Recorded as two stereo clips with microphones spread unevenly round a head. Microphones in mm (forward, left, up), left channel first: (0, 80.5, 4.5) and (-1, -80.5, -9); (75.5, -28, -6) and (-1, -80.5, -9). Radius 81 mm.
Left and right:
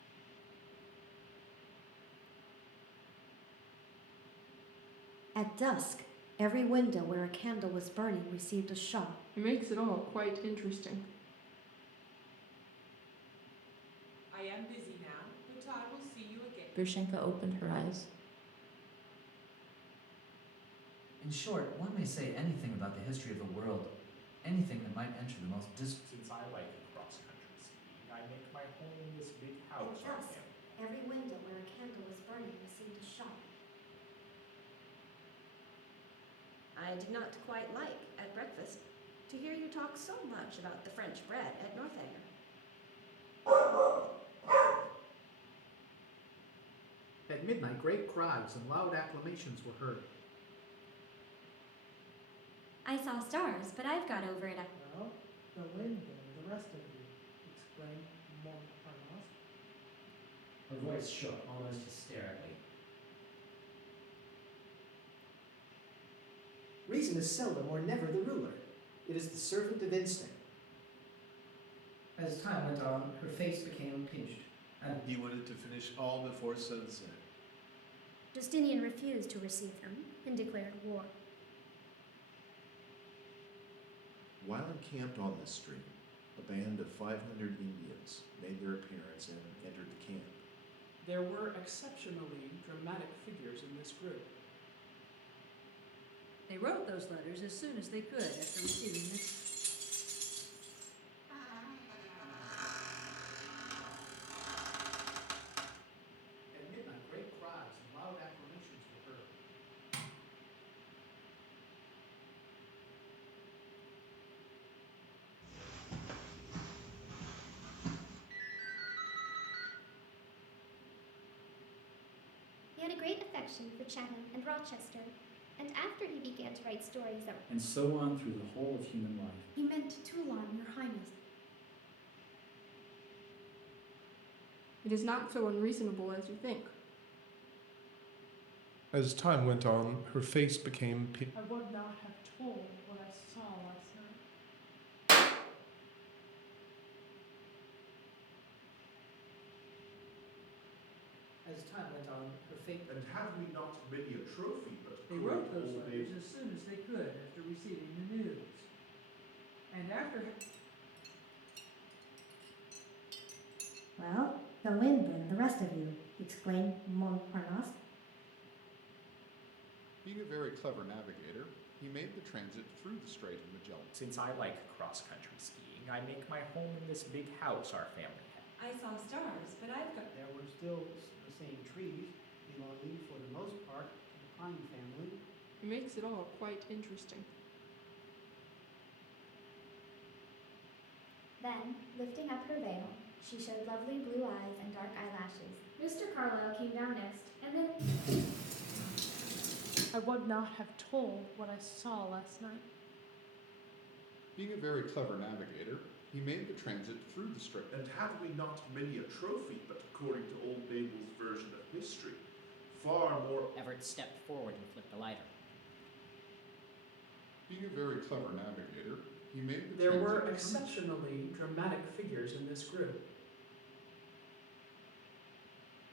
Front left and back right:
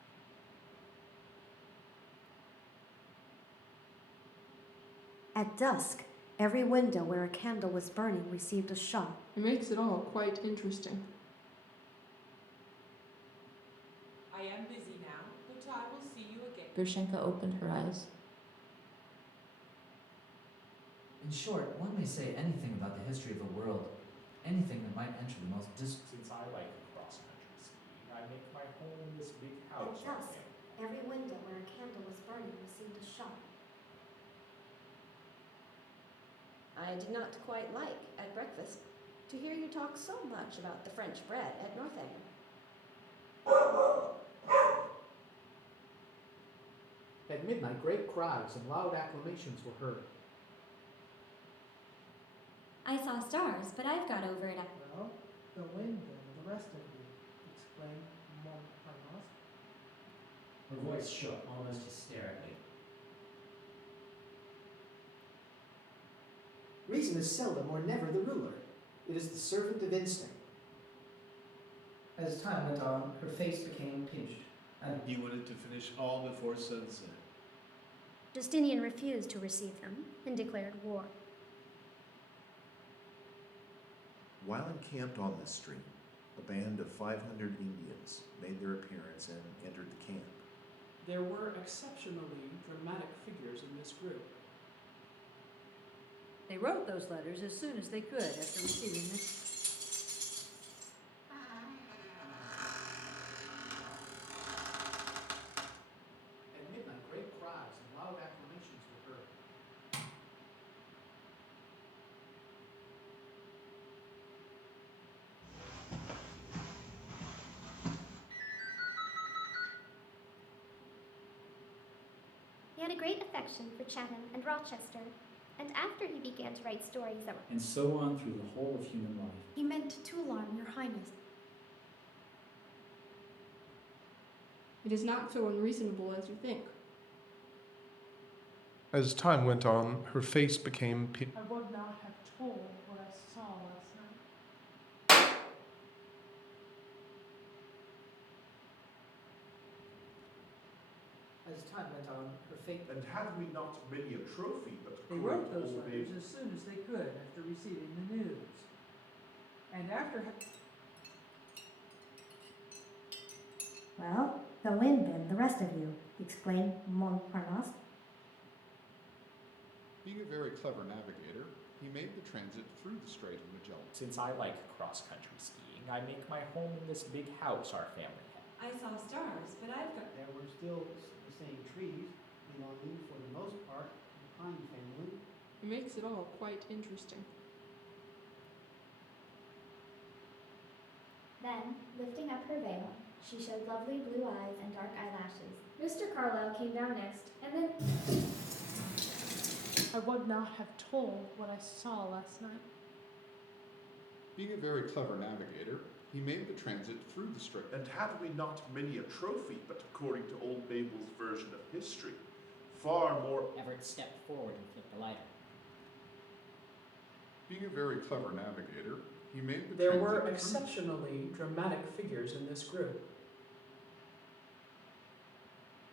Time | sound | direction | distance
5.3 | a woman speaking | 30° right | 0.8 m
9.4 | a woman speaking | 5° right | 0.7 m
14.3 | a woman speaking | 125° right | 1.9 m
16.8 | a woman speaking | 135° right | 0.7 m
21.2 | a man speaking | 175° left | 2 m
26.1 | a man speaking | 170° right | 2.5 m
29.8 | a woman speaking | 95° right | 2.5 m
36.8 | a woman speaking | 105° right | 1.2 m
43.5 | a shout | 155° right | 0.9 m
47.3 | a man speaking | 105° left | 0.6 m
52.9 | a woman speaking | straight ahead | 1.1 m
54.7 | a woman speaking | 160° right | 3.5 m
60.7 | a man speaking | 175° left | 4.5 m
66.9 | a man speaking | 165° right | 3 m
72.2 | a man speaking | 105° right | 3.5 m
75.1 | a man speaking | 165° right | 1.0 m
78.3 | a woman speaking | 65° right | 0.7 m
84.4 | a man speaking | 30° right | 0.9 m
91.0 | a woman speaking | 150° right | 1.3 m
96.5 | a woman speaking | 70° right | 0.9 m
98.2 | keys jangling | 110° right | 3.5 m
101.3 | a squeak | 145° right | 0.9 m
106.5 | a man speaking | 140° right | 4.5 m
109.9 | tapping | 125° right | 1.4 m
115.4 | footsteps | 155° left | 1.7 m
118.3 | a ringtone | 115° right | 3.5 m
122.8 | a woman speaking | 40° right | 0.8 m
127.5 | a man speaking | 155° right | 1.4 m
129.6 | a woman speaking | 55° right | 1.4 m
134.8 | a woman speaking | 170° right | 0.7 m
138.9 | a man speaking | 45° right | 0.5 m
141.3 | a woman speaking | 145° left | 1.2 m
145.1 | a clap | 50° right | 1.6 m
151.4 | a man speaking | 130° right | 2 m
152.9 | a man speaking | 75° right | 2 m
155.1 | a woman speaking | 75° right | 1.2 m
160.4 | a clink | 70° right | 1.9 m
164.0 | a woman speaking | 30° right | 1.7 m
170.1 | a man speaking | 150° right | 0.6 m
173.9 | a man speaking | 120° right | 0.9 m
178.6 | a woman speaking | 130° right | 3 m
180.1 | a man speaking | straight behind | 1.7 m
185.6 | a woman speaking | 140° right | 0.6 m
191.4 | a woman speaking | 160° left | 1.4 m
195.8 | a woman speaking | 105° right | 2 m
197.8 | running footsteps | 125° right | 2.5 m
199.9 | a woman speaking | 150° right | 0.6 m
204.4 | a man speaking | 35° left | 0.8 m
207.7 | a man speaking | 65° right | 1.7 m
213.6 | a man speaking | straight behind | 0.7 m
217.5 | a man speaking | 35° right | 1.3 m
219.7 | a woman speaking | 80° right | 3.5 m